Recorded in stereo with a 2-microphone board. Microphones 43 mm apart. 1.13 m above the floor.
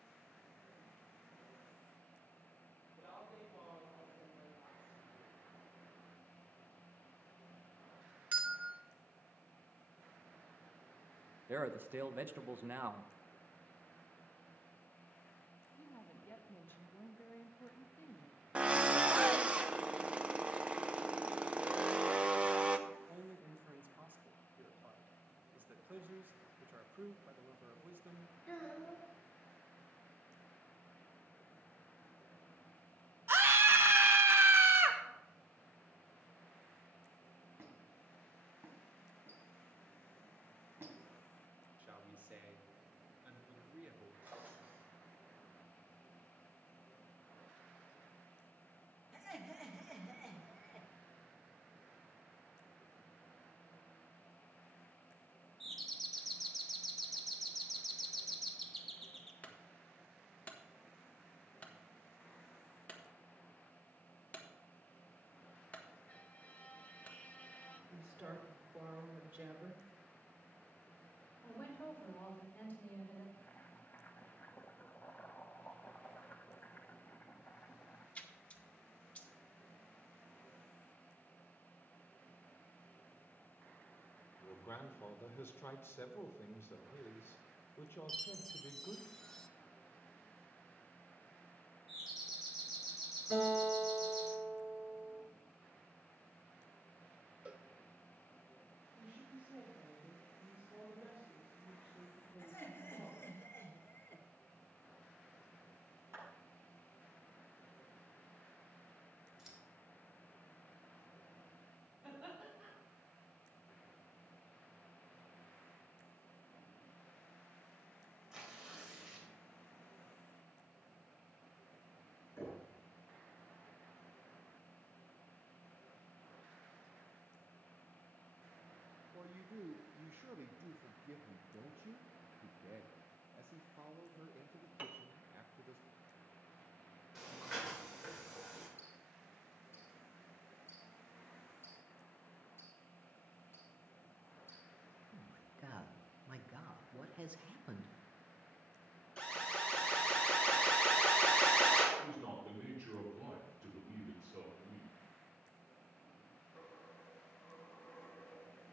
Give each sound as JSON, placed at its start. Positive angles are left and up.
{"t": 3.0, "sound": "a woman speaking", "side_deg": -30, "distance_m": 6.5}
{"t": 8.3, "sound": "a bell", "side_deg": -35, "distance_m": 0.9}
{"t": 11.5, "sound": "a man speaking", "side_deg": -50, "distance_m": 0.6}
{"t": 15.8, "sound": "a woman speaking", "side_deg": 50, "distance_m": 0.9}
{"t": 18.6, "sound": "a drill", "side_deg": -30, "distance_m": 0.6}
{"t": 22.9, "sound": "a man speaking", "side_deg": -45, "distance_m": 0.8}
{"t": 28.5, "sound": "a child speaking", "side_deg": 25, "distance_m": 1.5}
{"t": 33.3, "sound": "a scream", "side_deg": -65, "distance_m": 1.1}
{"t": 37.6, "sound": "a squeak", "side_deg": -65, "distance_m": 2.0}
{"t": 41.8, "sound": "a man speaking", "side_deg": -35, "distance_m": 1.3}
{"t": 44.2, "sound": "a drawer", "side_deg": -40, "distance_m": 3.0}
{"t": 49.1, "sound": "laughter", "side_deg": -5, "distance_m": 1.8}
{"t": 55.6, "sound": "a doorbell", "side_deg": 5, "distance_m": 1.3}
{"t": 59.4, "sound": "a clunk", "side_deg": 35, "distance_m": 1.4}
{"t": 66.1, "sound": "a violin", "side_deg": 35, "distance_m": 0.8}
{"t": 67.9, "sound": "a woman speaking", "side_deg": -55, "distance_m": 3.0}
{"t": 71.4, "sound": "a woman speaking", "side_deg": 40, "distance_m": 4.5}
{"t": 73.4, "sound": "boiling", "side_deg": 45, "distance_m": 1.1}
{"t": 78.2, "sound": "a splash", "side_deg": 30, "distance_m": 1.0}
{"t": 84.4, "sound": "a man speaking", "side_deg": 65, "distance_m": 1.3}
{"t": 88.1, "sound": "a chime", "side_deg": 10, "distance_m": 0.7}
{"t": 91.9, "sound": "a doorbell", "side_deg": -5, "distance_m": 5.5}
{"t": 93.3, "sound": "a guitar", "side_deg": -60, "distance_m": 6.0}
{"t": 97.5, "sound": "a cowbell", "side_deg": -25, "distance_m": 0.8}
{"t": 99.0, "sound": "a woman speaking", "side_deg": -30, "distance_m": 3.5}
{"t": 102.4, "sound": "laughter", "side_deg": 75, "distance_m": 3.0}
{"t": 106.1, "sound": "a clap", "side_deg": -70, "distance_m": 6.5}
{"t": 109.4, "sound": "scissors", "side_deg": -10, "distance_m": 3.0}
{"t": 112.0, "sound": "laughter", "side_deg": -20, "distance_m": 5.0}
{"t": 118.3, "sound": "tearing paper", "side_deg": -15, "distance_m": 3.0}
{"t": 122.4, "sound": "knocking", "side_deg": 60, "distance_m": 6.0}
{"t": 129.1, "sound": "a man speaking", "side_deg": -60, "distance_m": 0.6}
{"t": 134.8, "sound": "a piano", "side_deg": -30, "distance_m": 1.1}
{"t": 137.2, "sound": "breathing", "side_deg": -5, "distance_m": 5.5}
{"t": 138.8, "sound": "ticking", "side_deg": 65, "distance_m": 5.0}
{"t": 145.1, "sound": "a man speaking", "side_deg": -35, "distance_m": 0.9}
{"t": 149.2, "sound": "an alarm", "side_deg": 25, "distance_m": 3.0}
{"t": 151.9, "sound": "a man speaking", "side_deg": -75, "distance_m": 3.0}
{"t": 156.6, "sound": "a dropped coin", "side_deg": 25, "distance_m": 1.8}